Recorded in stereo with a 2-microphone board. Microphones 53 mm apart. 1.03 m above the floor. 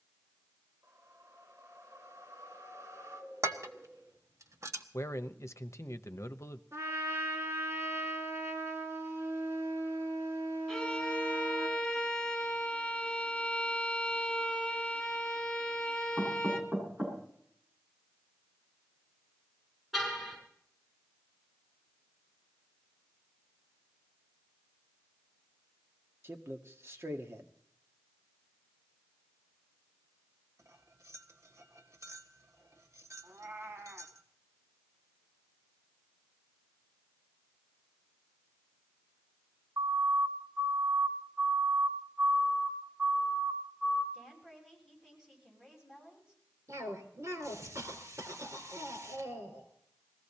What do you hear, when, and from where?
0.8 s a whoosh: 70° right (ahead or behind), 2 m
3.4 s dishes clattering: 70° right (ahead or behind), 1.2 m
4.9 s a man speaking: 60° left (ahead or behind), 0.8 m
6.7 s a trumpet: 55° right (ahead or behind), 3 m
10.7 s a violin: 5° left (ahead or behind), 2.5 m
16.2 s knocking: 35° right (ahead or behind), 8.5 m
19.9 s a car horn: 5° right (ahead or behind), 6.5 m
26.2 s a man speaking: 55° right (ahead or behind), 1.6 m
30.6 s cutlery clinking: 80° right, 1.5 m
33.2 s a cat meowing: 60° right (ahead or behind), 1.5 m
39.8 s a siren: 60° right (ahead or behind), 2.5 m; by 44.0 s 15° right (ahead or behind), 3.5 m
44.1 s a woman speaking: 10° right (ahead or behind), 7.5 m
46.7 s a cough: 80° right, 4.5 m